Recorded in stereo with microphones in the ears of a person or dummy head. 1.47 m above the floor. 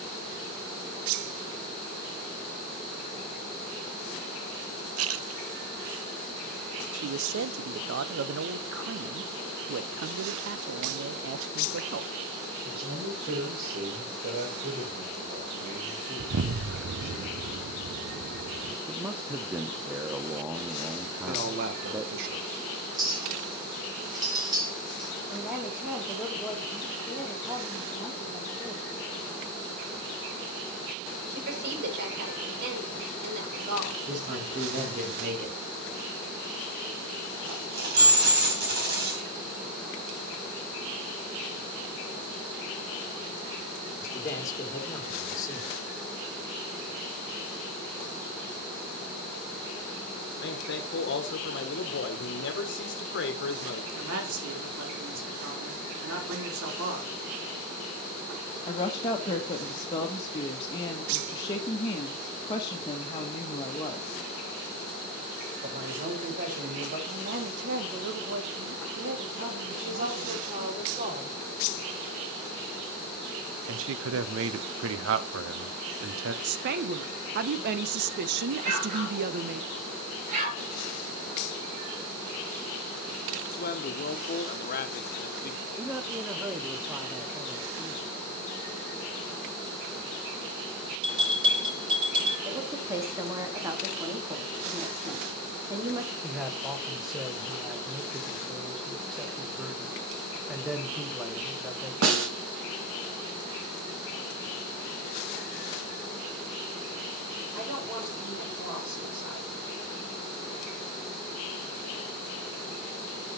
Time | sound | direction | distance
5.0 | a splash | 70° right (ahead or behind) | 0.6 m
6.9 | a man speaking | 80° right | 0.7 m
12.6 | a man speaking | 30° right (ahead or behind) | 5.5 m
16.2 | an explosion | 60° right (ahead or behind) | 0.6 m
18.9 | a man speaking | 10° right (ahead or behind) | 0.5 m
21.3 | a man speaking | 50° right (ahead or behind) | 1.8 m
23.0 | a clink | 20° right (ahead or behind) | 2.5 m
25.3 | a woman speaking | 5° right (ahead or behind) | 3 m
31.3 | a woman speaking | 50° right (ahead or behind) | 4.5 m
34.1 | a man speaking | 40° right (ahead or behind) | 5 m
37.5 | a dropped coin | 50° right (ahead or behind) | 4.5 m
44.0 | a man speaking | 25° left (ahead or behind) | 2 m
50.4 | a man speaking | 60° left (ahead or behind) | 1.4 m
53.9 | a man speaking | 85° right | 3.5 m
58.7 | a woman speaking | 30° left (ahead or behind) | 1.4 m
65.6 | a man speaking | 45° right (ahead or behind) | 4.5 m
67.1 | a woman speaking | 55° right (ahead or behind) | 2.5 m
69.7 | a woman speaking | 45° right (ahead or behind) | 5 m
73.7 | a man speaking | 65° right (ahead or behind) | 0.6 m
76.4 | a woman speaking | 65° right (ahead or behind) | 0.9 m
78.6 | an explosion | 35° right (ahead or behind) | 3.5 m
83.5 | a man speaking | 45° left (ahead or behind) | 1.4 m
85.8 | a man speaking | 10° right (ahead or behind) | 1.0 m
91.0 | a bell | 25° right (ahead or behind) | 7 m
92.5 | a woman speaking | 20° right (ahead or behind) | 2 m
96.2 | a man speaking | 5° right (ahead or behind) | 1.8 m
102.0 | a snare drum | 70° right (ahead or behind) | 2.5 m
107.5 | a woman speaking | 5° right (ahead or behind) | 6.5 m